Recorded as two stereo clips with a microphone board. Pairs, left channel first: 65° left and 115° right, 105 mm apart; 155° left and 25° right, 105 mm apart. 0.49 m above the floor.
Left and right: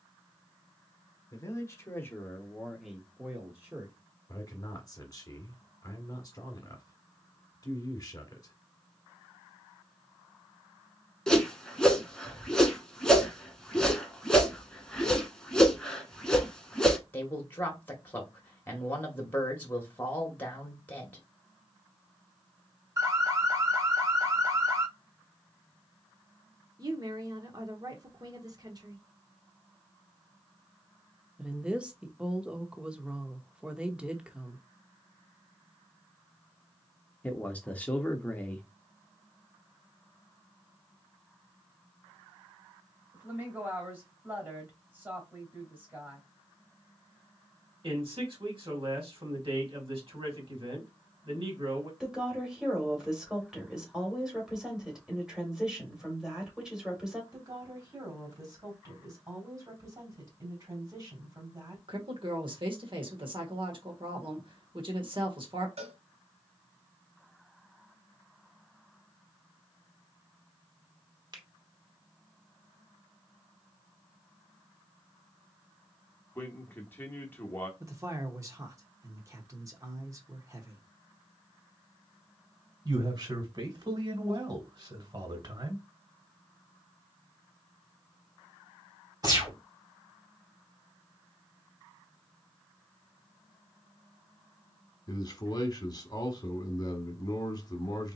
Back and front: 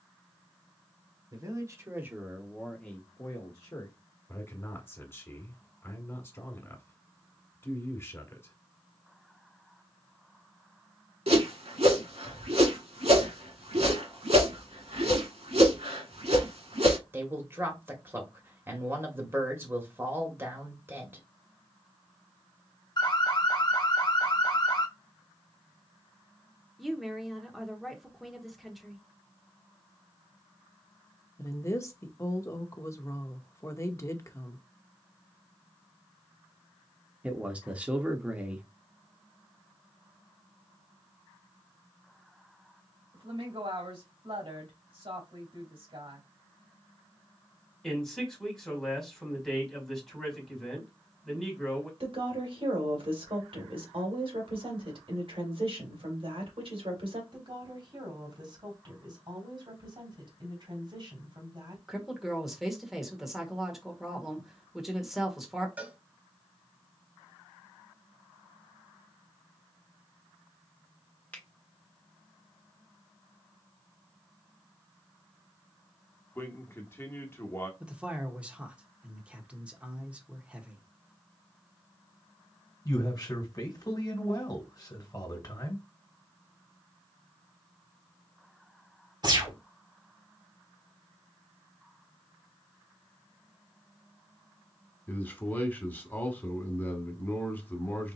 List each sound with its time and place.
1.3 s a man speaking: 20° left, 1.3 m; by 4.0 s 170° right, 1.3 m
4.3 s a man speaking: 105° left, 1.4 m
11.3 s a whoosh: 15° right, 1.0 m
17.1 s a man speaking: 15° left, 1.3 m
23.0 s an alarm: 165° right, 0.9 m
26.8 s a woman speaking: 110° right, 0.9 m
31.4 s a woman speaking: straight behind, 0.7 m
37.2 s a man speaking: 25° left, 0.7 m
43.1 s a woman speaking: 45° right, 3 m
47.8 s a man speaking: 115° right, 1.9 m
52.0 s a woman speaking: 30° right, 2.5 m
57.3 s a woman speaking: 55° right, 3 m
61.9 s a woman speaking: 110° right, 1.3 m
65.8 s a cowbell: 95° right, 1.1 m
71.3 s a finger snap: 135° right, 1.2 m
76.3 s a man speaking: 115° left, 0.9 m
77.8 s a man speaking: 90° right, 1.1 m
82.8 s a man speaking: 155° right, 1.9 m
89.2 s a gunshot: 65° right, 3 m
95.1 s a man speaking: 95° left, 1.2 m